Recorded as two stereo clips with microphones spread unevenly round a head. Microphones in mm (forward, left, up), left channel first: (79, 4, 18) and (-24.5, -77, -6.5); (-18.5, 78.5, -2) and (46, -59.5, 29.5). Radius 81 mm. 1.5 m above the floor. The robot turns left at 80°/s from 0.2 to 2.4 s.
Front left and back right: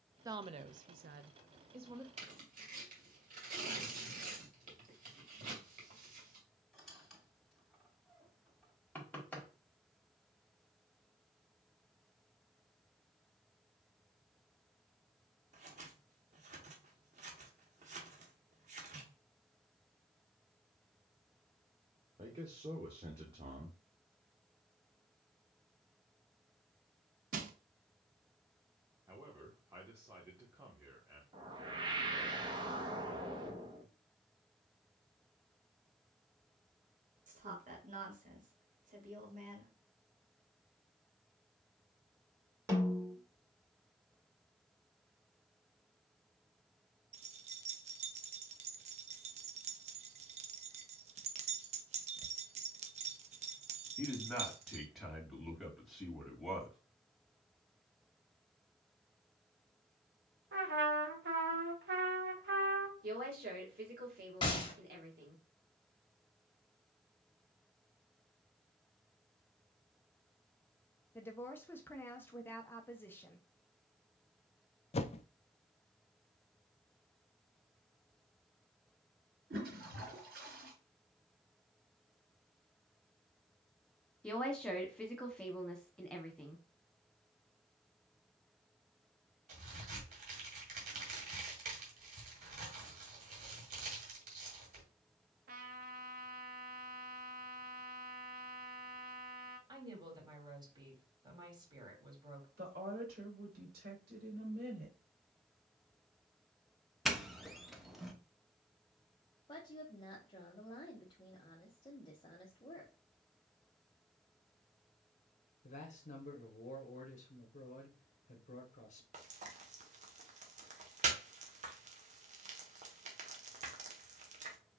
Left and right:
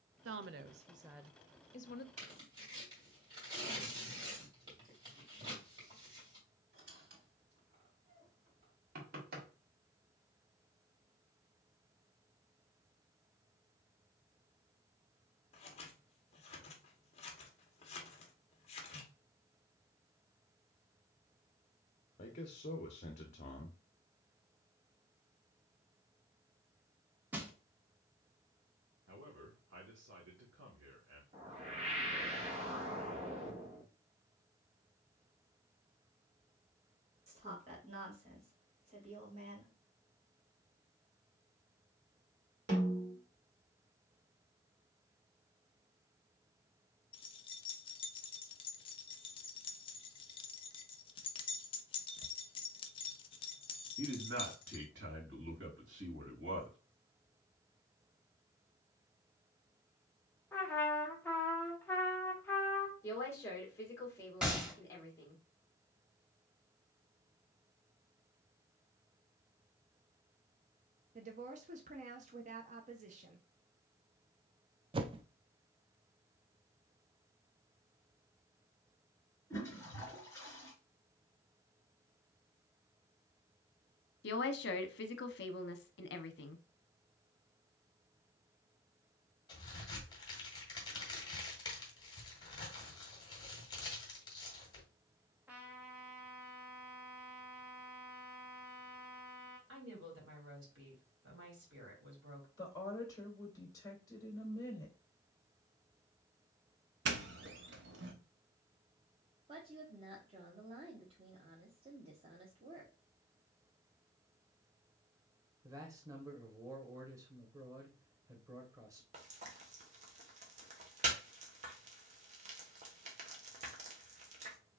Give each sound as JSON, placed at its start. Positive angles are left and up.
{"t": 0.2, "sound": "a woman speaking", "azimuth_deg": -75, "distance_m": 0.5}
{"t": 2.2, "sound": "tearing paper", "azimuth_deg": -110, "distance_m": 3.0}
{"t": 6.7, "sound": "a squeak", "azimuth_deg": -50, "distance_m": 2.5}
{"t": 8.9, "sound": "knocking", "azimuth_deg": -40, "distance_m": 1.6}
{"t": 15.5, "sound": "scissors", "azimuth_deg": 170, "distance_m": 1.0}
{"t": 22.2, "sound": "a man speaking", "azimuth_deg": 160, "distance_m": 0.9}
{"t": 27.3, "sound": "crushing", "azimuth_deg": -135, "distance_m": 0.7}
{"t": 29.1, "sound": "a man speaking", "azimuth_deg": -70, "distance_m": 1.4}
{"t": 31.3, "sound": "a whoosh", "azimuth_deg": -85, "distance_m": 1.0}
{"t": 37.3, "sound": "a woman speaking", "azimuth_deg": -120, "distance_m": 2.0}
{"t": 42.7, "sound": "a snare drum", "azimuth_deg": -70, "distance_m": 3.0}
{"t": 47.1, "sound": "keys jangling", "azimuth_deg": 175, "distance_m": 0.5}
{"t": 54.0, "sound": "a man speaking", "azimuth_deg": -55, "distance_m": 3.0}
{"t": 60.5, "sound": "a trumpet", "azimuth_deg": -165, "distance_m": 1.0}
{"t": 63.0, "sound": "a woman speaking", "azimuth_deg": -170, "distance_m": 2.0}
{"t": 64.4, "sound": "a gunshot", "azimuth_deg": 10, "distance_m": 1.4}
{"t": 71.2, "sound": "a woman speaking", "azimuth_deg": -30, "distance_m": 0.7}
{"t": 74.9, "sound": "a whoosh", "azimuth_deg": -5, "distance_m": 0.6}
{"t": 79.5, "sound": "a toilet flushing", "azimuth_deg": -165, "distance_m": 3.0}
{"t": 84.2, "sound": "a woman speaking", "azimuth_deg": 125, "distance_m": 0.8}
{"t": 89.5, "sound": "a crack", "azimuth_deg": -175, "distance_m": 1.9}
{"t": 95.5, "sound": "a trumpet", "azimuth_deg": -140, "distance_m": 1.0}
{"t": 99.7, "sound": "a woman speaking", "azimuth_deg": -85, "distance_m": 2.5}
{"t": 102.6, "sound": "a woman speaking", "azimuth_deg": -175, "distance_m": 2.5}
{"t": 107.0, "sound": "a doorbell", "azimuth_deg": -55, "distance_m": 1.0}
{"t": 109.5, "sound": "a woman speaking", "azimuth_deg": -15, "distance_m": 1.1}
{"t": 115.6, "sound": "a man speaking", "azimuth_deg": 5, "distance_m": 1.3}
{"t": 119.1, "sound": "frying", "azimuth_deg": -115, "distance_m": 1.3}